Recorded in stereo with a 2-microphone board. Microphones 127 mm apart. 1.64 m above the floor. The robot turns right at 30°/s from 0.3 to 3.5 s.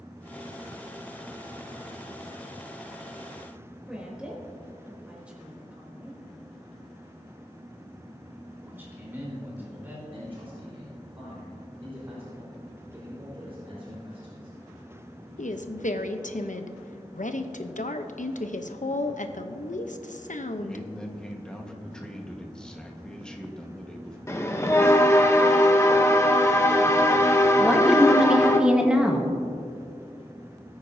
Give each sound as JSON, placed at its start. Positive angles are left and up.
{"t": 3.9, "sound": "a woman speaking", "side_deg": -10, "distance_m": 3.5}
{"t": 8.6, "sound": "a man speaking", "side_deg": -15, "distance_m": 4.0}
{"t": 10.1, "sound": "a man speaking", "side_deg": -15, "distance_m": 4.0}
{"t": 15.4, "sound": "a woman speaking", "side_deg": 80, "distance_m": 0.8}
{"t": 20.6, "sound": "a man speaking", "side_deg": 5, "distance_m": 1.4}
{"t": 24.3, "sound": "a bell", "side_deg": 20, "distance_m": 0.8}
{"t": 27.6, "sound": "a woman speaking", "side_deg": -5, "distance_m": 1.4}